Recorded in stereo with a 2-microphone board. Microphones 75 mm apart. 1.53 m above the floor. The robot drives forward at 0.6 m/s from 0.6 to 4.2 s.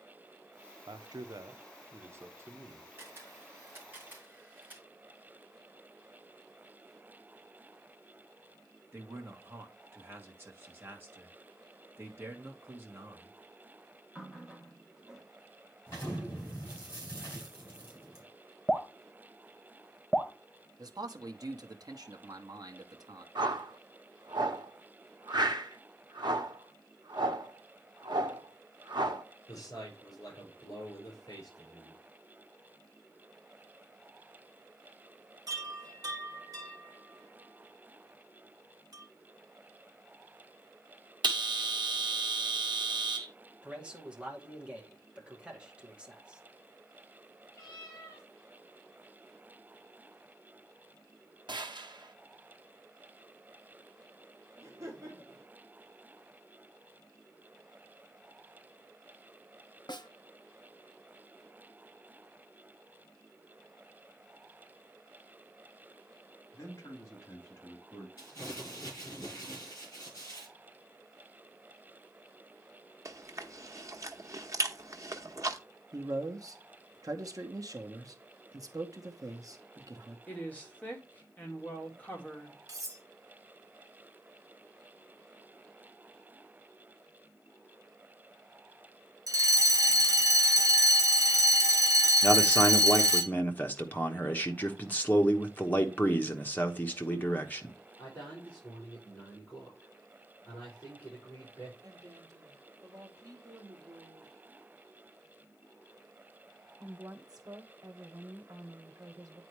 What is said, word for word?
After that, it is up to me. They were not hot to hazard such disaster. They dared not close an eye. It was possibly due to the tension of my mind at the time. The sight was like a blow in the face to him. Teresa was lively and gay, but coquettish to excess. Then turned his attention to the court. He rose, tried to straighten his shoulders, and spoke to the face he could hardly. It is thick and well covered. Not a sign of life was manifest upon her as she drifted slowly with the light breeze in a southeasterly direction. I dined this morning at nine o'clock, and I think it agreed better. Of all people in the world. And blunt spoke of a winning army heard his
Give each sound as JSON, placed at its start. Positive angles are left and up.
{"t": 0.9, "sound": "a man speaking", "side_deg": -75, "distance_m": 0.7}
{"t": 3.0, "sound": "a camera shutter", "side_deg": -30, "distance_m": 2.0}
{"t": 8.9, "sound": "a man speaking", "side_deg": -30, "distance_m": 1.6}
{"t": 14.2, "sound": "a running tap", "side_deg": -10, "distance_m": 1.2}
{"t": 15.9, "sound": "an explosion", "side_deg": 30, "distance_m": 4.0}
{"t": 18.7, "sound": "dripping", "side_deg": 0, "distance_m": 0.7}
{"t": 20.8, "sound": "a man speaking", "side_deg": -55, "distance_m": 0.9}
{"t": 23.4, "sound": "a whoosh", "side_deg": -70, "distance_m": 1.0}
{"t": 29.5, "sound": "a man speaking", "side_deg": 50, "distance_m": 5.5}
{"t": 35.5, "sound": "a chime", "side_deg": -50, "distance_m": 2.5}
{"t": 41.2, "sound": "a bell", "side_deg": -75, "distance_m": 1.1}
{"t": 43.6, "sound": "a man speaking", "side_deg": -15, "distance_m": 1.9}
{"t": 47.5, "sound": "a cat meowing", "side_deg": 40, "distance_m": 4.0}
{"t": 51.5, "sound": "a gunshot", "side_deg": -75, "distance_m": 0.7}
{"t": 54.6, "sound": "laughter", "side_deg": -45, "distance_m": 2.0}
{"t": 59.9, "sound": "a snare drum", "side_deg": 70, "distance_m": 0.7}
{"t": 66.5, "sound": "a man speaking", "side_deg": 40, "distance_m": 3.5}
{"t": 68.2, "sound": "crumpling", "side_deg": 45, "distance_m": 7.0}
{"t": 73.0, "sound": "chewing", "side_deg": -45, "distance_m": 0.9}
{"t": 75.9, "sound": "a man speaking", "side_deg": -50, "distance_m": 1.1}
{"t": 80.3, "sound": "a woman speaking", "side_deg": 20, "distance_m": 1.9}
{"t": 82.7, "sound": "cutlery clinking", "side_deg": -45, "distance_m": 1.6}
{"t": 89.3, "sound": "a fire alarm", "side_deg": -50, "distance_m": 1.2}
{"t": 92.2, "sound": "a man speaking", "side_deg": 25, "distance_m": 1.1}
{"t": 98.0, "sound": "a man speaking", "side_deg": 25, "distance_m": 5.5}
{"t": 101.8, "sound": "a woman speaking", "side_deg": -50, "distance_m": 1.7}
{"t": 106.8, "sound": "a woman speaking", "side_deg": -50, "distance_m": 0.9}